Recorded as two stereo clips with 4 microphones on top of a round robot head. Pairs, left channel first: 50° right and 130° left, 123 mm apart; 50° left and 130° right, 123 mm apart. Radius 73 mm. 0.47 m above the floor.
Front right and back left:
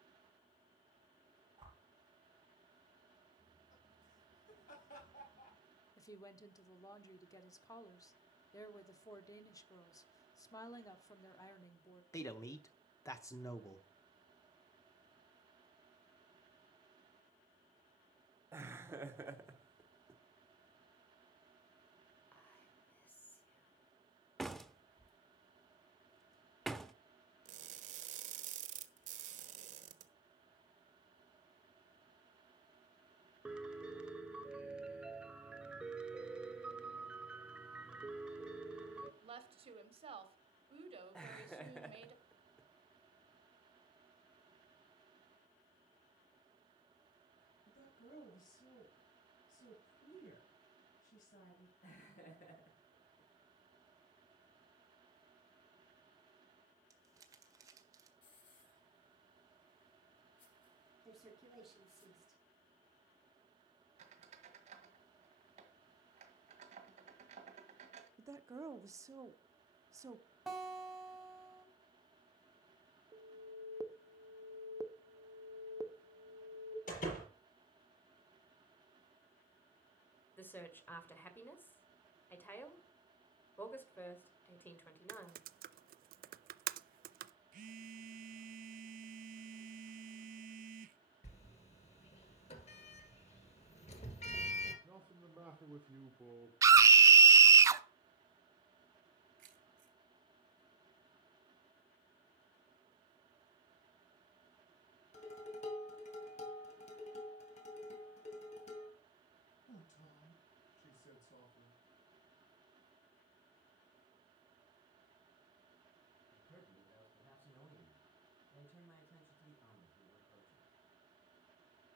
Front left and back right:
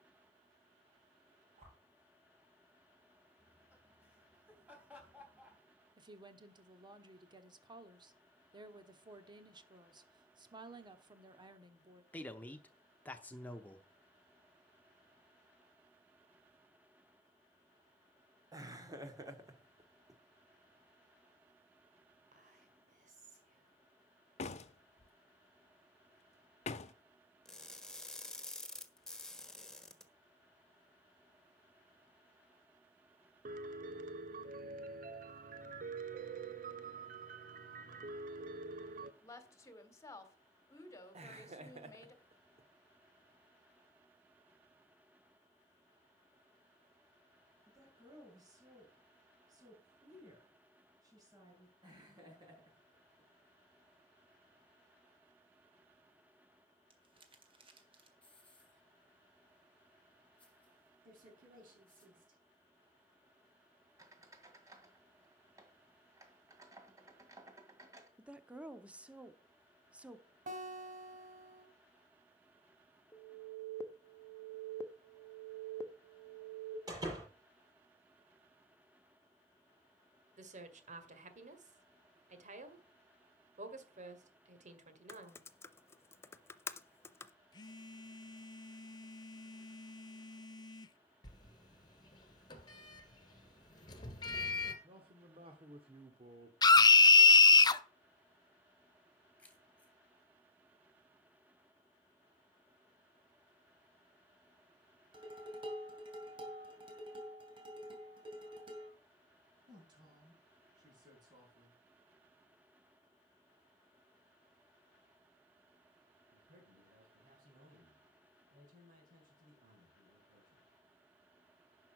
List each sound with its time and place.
1.6 s a whoosh: 170° right, 5 m
3.4 s laughter: 50° right, 4.5 m
6.0 s a woman speaking: 95° right, 1.2 m
12.1 s a man speaking: 15° right, 0.8 m
18.5 s laughter: 170° right, 1.5 m
22.3 s whispering: 125° right, 2 m
24.4 s a door slam: 40° left, 0.8 m
27.4 s crushing: 135° left, 1.3 m
33.5 s a piano: 145° right, 0.8 m
39.2 s a woman speaking: 110° left, 1.8 m
41.1 s laughter: 130° right, 1.3 m
47.7 s a woman speaking: 65° right, 7.5 m
51.8 s laughter: 75° right, 6 m
56.9 s crumpling: 170° right, 1.9 m
58.2 s a hiss: 30° right, 4.5 m
61.0 s a woman speaking: 145° right, 4.5 m
64.0 s a squeak: 165° left, 1.8 m
68.2 s a woman speaking: 160° left, 1.0 m
70.5 s a guitar: 140° right, 3 m
73.1 s an alarm: 95° left, 1.0 m
76.9 s a door slam: 70° right, 7.5 m
80.4 s a woman speaking: 120° right, 1.9 m
85.1 s typing on a keyboard: 120° left, 0.5 m
87.5 s a phone buzzing: 110° left, 0.6 m
91.2 s a sliding door: 10° right, 1.8 m
94.8 s a man speaking: 155° right, 1.5 m
96.6 s a scream: 80° left, 0.8 m
99.4 s keys jangling: 130° left, 2.5 m
105.1 s dishes clattering: 80° right, 2.5 m
109.7 s a man speaking: 70° right, 6 m
116.3 s a man speaking: 125° right, 4 m